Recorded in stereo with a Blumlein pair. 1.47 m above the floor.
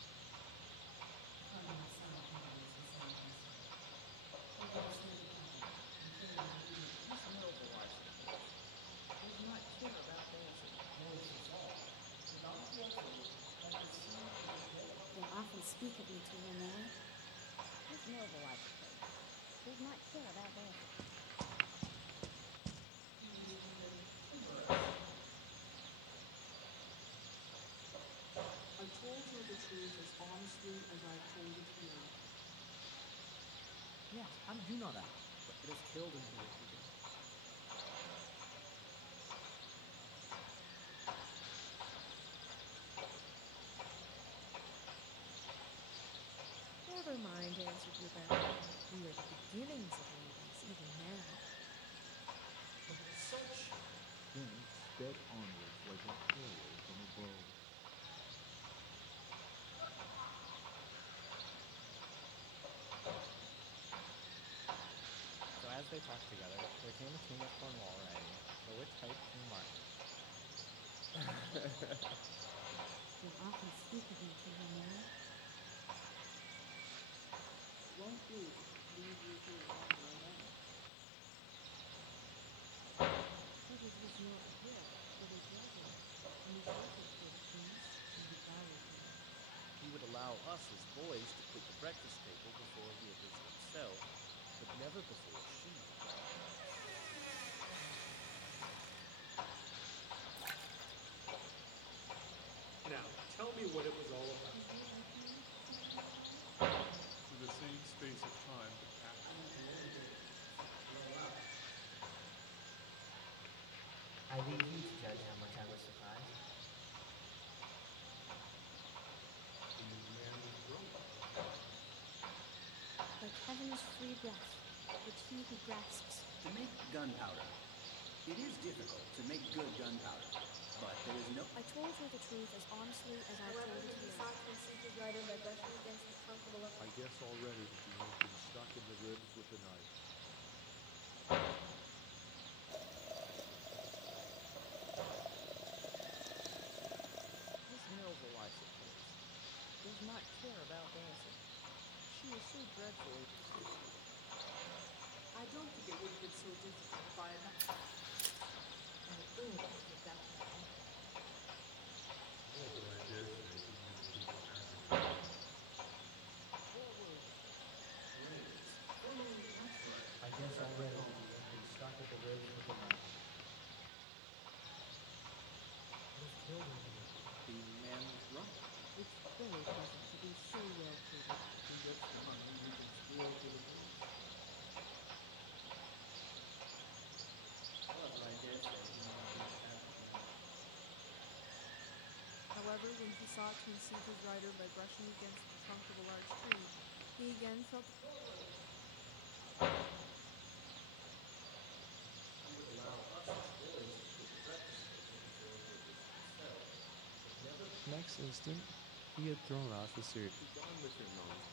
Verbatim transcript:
Often speak of me to her now. It's more of a watch place. Does not care about dancing. I told her the truth as honestly as I've told it here. Yes, how did you know that? But it is killed in here. Never mind, answered Rebecca. We are the beginnings of ladies, even now. But such... Then sped onwards like an arrow from a bow. So as they talked together, there came a king of Cornwall riding, the which hight King Mark. You often speak of me to her now. Won't do to leave you here longer alone. But it was not here, but a dragon, and he wanted for the prince and devoured him. He would allow us as boys to quit the breakfast table before he had risen himself, but never before she. Now, tell me what it was all about. For the same space of time that I leave you to judge how much I was surprised. The man was drunk. Like heaven's free breath, which he who grasps. To make gunpowder. It is difficult to make good gunpowder, but there is no... I told her the truth as honestly as I told it here. Right in by brushing against the trunk of a I guess already that you have been stuck in the ribs with the knife. Miss Melville, I suppose, does not care about dancing. She is so dreadfully... I don't think it would have been so difficult if I had not... And the thing is that that's my uncle. Also, I did say to you people after I guess I read it and stuck at the ribs with the knife. Who's killed him? The man was drunk. It's very pleasant to be so well treated. He gets the money we can steal to the police. Well, I dare say he might be after. However, when he sought to unseat his rider by brushing against the trunk of a large tree, he again felt the He would allow us as boys to put the breakfast before he was himself. Next instant, he had thrown off his suit. Gone with him,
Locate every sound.
1.4 s a woman speaking: 65° right, 7 m
7.1 s a woman speaking: 60° left, 2.5 m
10.9 s a man speaking: 60° right, 8.5 m
15.2 s a woman speaking: 20° left, 2.5 m
17.9 s a woman speaking: 40° left, 0.8 m
21.0 s knocking: 25° right, 1.0 m
23.2 s a woman speaking: 70° right, 6.5 m
28.8 s a woman speaking: 20° left, 5 m
34.1 s a man speaking: 10° left, 2 m
35.6 s a man speaking: straight ahead, 2.0 m
46.9 s a woman speaking: straight ahead, 1.8 m
52.9 s a man speaking: 50° right, 6.5 m
54.3 s a man speaking: 5° left, 1.4 m
59.4 s a cough: 65° left, 3 m
65.6 s a man speaking: 20° right, 1.1 m
71.1 s laughter: 40° left, 0.6 m
73.2 s a woman speaking: 45° right, 1.2 m
77.8 s a woman speaking: 20° left, 3 m
83.7 s a woman speaking: 60° right, 1.0 m
89.8 s a man speaking: 35° right, 1.0 m
96.5 s a squeak: 50° right, 5 m
100.4 s a splash: 15° right, 4 m
102.8 s a woman speaking: 35° right, 4.5 m
104.5 s a woman speaking: 65° right, 2.5 m
107.3 s a man speaking: 30° left, 3 m
109.2 s a man speaking: 70° right, 5.5 m
114.3 s a man speaking: 5° right, 8 m
119.8 s a man speaking: 50° left, 4.5 m
123.2 s a woman speaking: 15° right, 1.7 m
126.4 s a man speaking: 35° right, 3.5 m
131.6 s a woman speaking: 45° left, 0.6 m
133.4 s a woman speaking: 10° right, 7.5 m
136.8 s a man speaking: 20° left, 1.3 m
142.7 s boiling: 10° left, 0.5 m
147.7 s a woman speaking: 35° left, 0.9 m
153.4 s a drawer: 65° left, 4.5 m
155.3 s a woman speaking: 15° left, 4 m
157.6 s scissors: 60° right, 3 m
159.1 s a woman speaking: 5° left, 4.5 m
162.5 s a man speaking: 35° left, 9 m
166.7 s a man speaking: 60° left, 0.9 m
168.1 s a man speaking: 65° right, 5 m
170.2 s a man speaking: 35° right, 7 m
176.2 s a man speaking: 20° left, 7 m
177.5 s a man speaking: 25° right, 3.5 m
179.0 s a woman speaking: 50° left, 0.7 m
181.5 s a man speaking: 65° left, 1.6 m
187.9 s a man speaking: 60° right, 3.5 m
192.6 s a woman speaking: 60° left, 0.6 m
198.0 s a man speaking: 50° right, 6 m
202.4 s a man speaking: 50° right, 5.5 m
207.9 s a man speaking: 30° right, 0.6 m
210.4 s a man speaking: 50° left, 1.5 m